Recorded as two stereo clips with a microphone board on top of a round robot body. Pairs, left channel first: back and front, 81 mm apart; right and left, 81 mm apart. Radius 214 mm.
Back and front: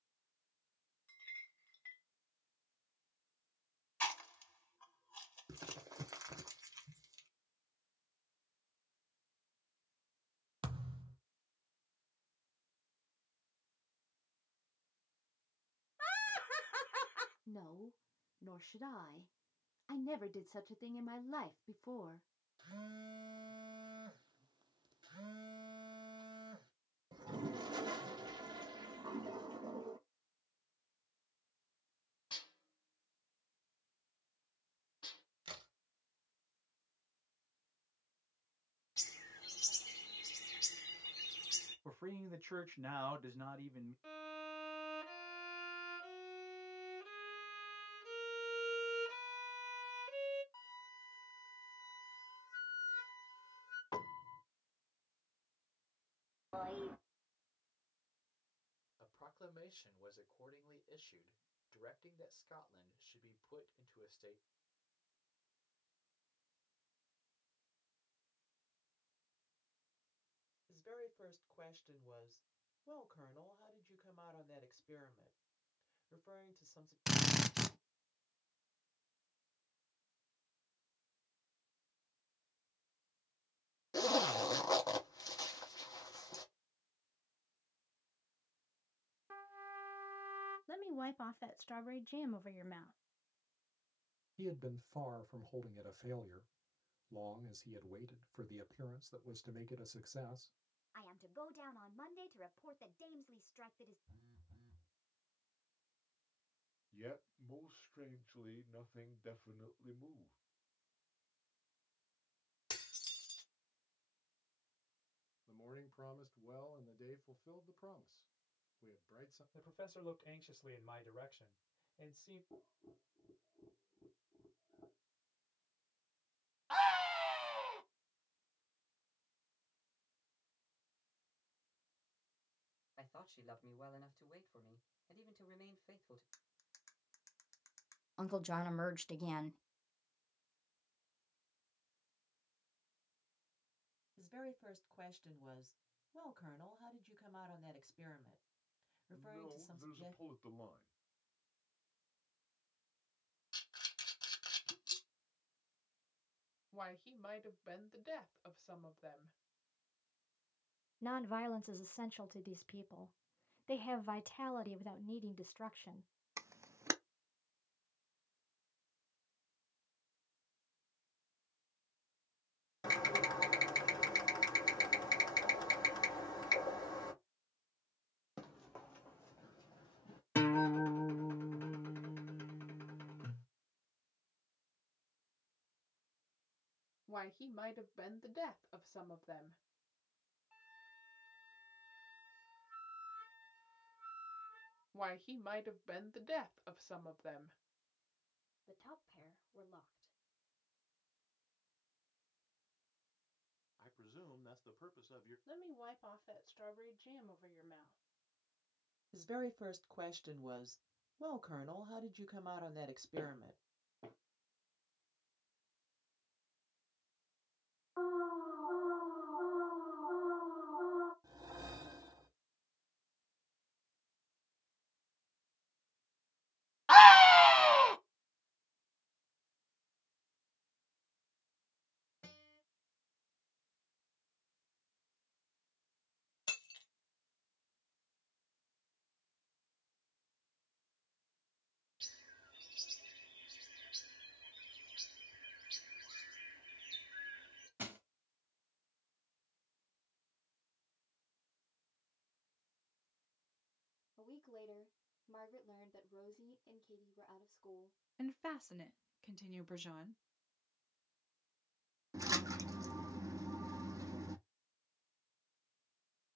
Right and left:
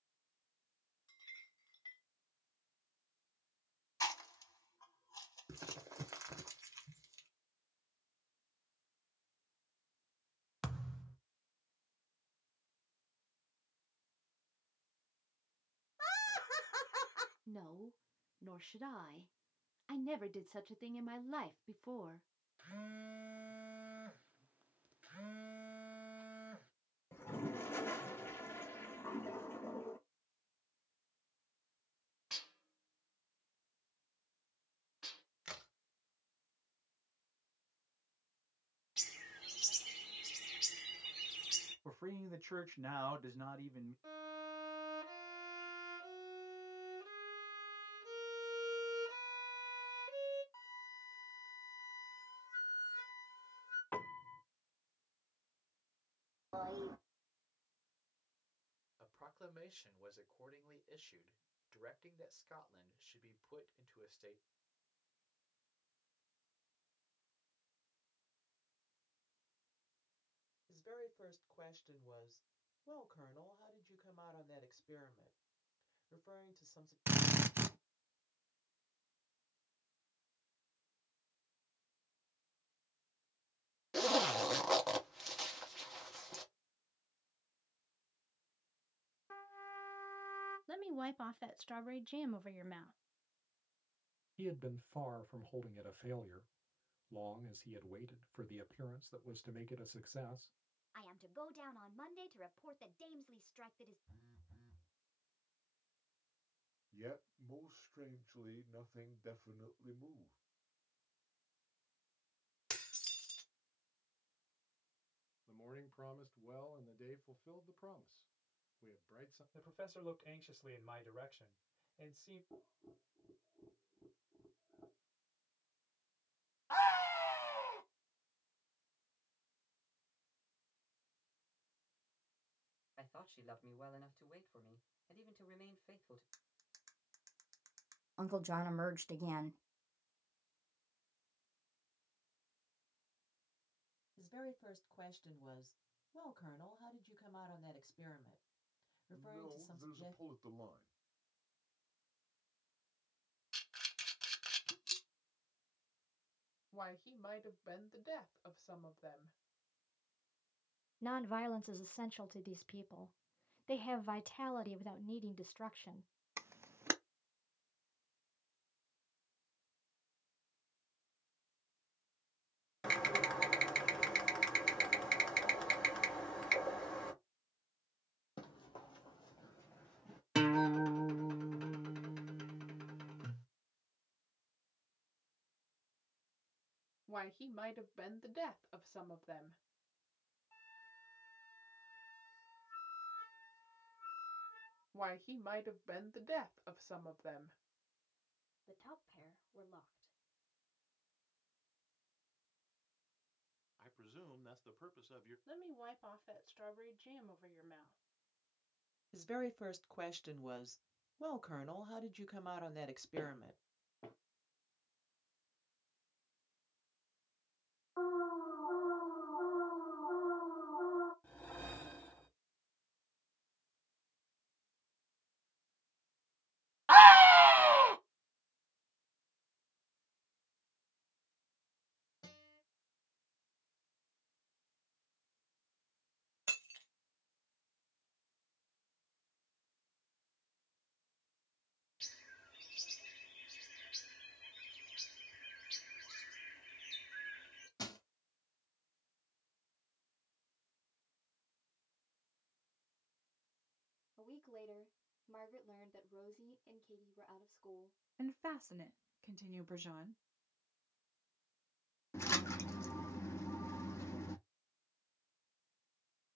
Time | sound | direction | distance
1.1 | a clink | 115° right | 2 m
4.0 | chewing | 115° right | 2 m
5.5 | crumpling | 40° left | 0.9 m
10.6 | a thud | straight ahead | 0.5 m
16.0 | laughter | 120° right | 1.2 m
17.5 | a woman speaking | 165° left | 0.9 m
22.6 | a phone buzzing | 20° left | 0.7 m
27.1 | a toilet flushing | 30° right | 0.6 m
32.3 | dishes clattering | 175° left | 2 m
35.5 | a crack | 10° left | 0.8 m
39.0 | a bird | 170° left | 1.8 m
41.9 | a man speaking | 50° left | 1.4 m
44.0 | a violin | 90° left | 1.6 m
50.5 | a flute | 135° right | 0.9 m
53.9 | a piano | 155° right | 0.6 m
56.5 | a toilet flushing | 70° left | 0.7 m
59.0 | a man speaking | 175° left | 1.6 m
70.7 | a woman speaking | 120° right | 2 m
77.1 | a drill | 85° left | 0.7 m
83.9 | a zipper | straight behind | 1.3 m
89.3 | a trumpet | 50° right | 0.9 m
90.7 | a woman speaking | 160° left | 0.9 m
94.4 | a man speaking | 30° left | 1.2 m
100.9 | a woman speaking | 155° right | 1.1 m
104.1 | a phone buzzing | 5° left | 0.5 m
106.9 | a man speaking | 115° left | 1.6 m
112.7 | dishes clattering | 170° right | 1.7 m
115.5 | a man speaking | 160° right | 1.4 m
119.5 | a man speaking | straight behind | 2.0 m
122.5 | tapping | 165° right | 2 m
126.7 | a scream | 75° right | 0.9 m
133.0 | a man speaking | 160° right | 2 m
136.3 | cutlery clinking | 130° left | 0.9 m
138.2 | a woman speaking | 100° left | 0.8 m
144.2 | a woman speaking | 90° right | 1.5 m
149.1 | a man speaking | 115° left | 1.3 m
153.5 | breathing | 175° right | 1.2 m
156.7 | a woman speaking | 100° right | 1.8 m
161.0 | a woman speaking | 140° right | 0.9 m
166.4 | a camera shutter | 40° left | 0.5 m
172.8 | typing on a keyboard | 170° right | 2 m
178.4 | running footsteps | 90° right | 1.2 m
180.3 | a guitar | 165° left | 1.2 m
187.1 | a woman speaking | 175° right | 1.7 m
190.5 | a flute | 60° right | 1.1 m
194.9 | a woman speaking | 75° left | 1.5 m
198.7 | a woman speaking | 145° right | 1.7 m
203.8 | a man speaking | 175° left | 1.4 m
205.5 | a woman speaking | 175° left | 2 m
209.1 | a woman speaking | straight ahead | 1.2 m
213.2 | footsteps | 30° right | 1.3 m
218.0 | an alarm | 110° right | 1.0 m
221.2 | a whoosh | 25° right | 1.7 m
226.9 | a scream | 115° left | 0.8 m
232.2 | a guitar | 115° right | 2.0 m
236.5 | breaking glass | 150° left | 0.5 m
242.0 | a bird | 10° right | 1.0 m
247.8 | crushing | 60° right | 1.3 m
254.2 | a woman speaking | 165° right | 1.7 m
258.2 | a woman speaking | 85° left | 1.3 m
262.1 | a splash | 40° right | 1.0 m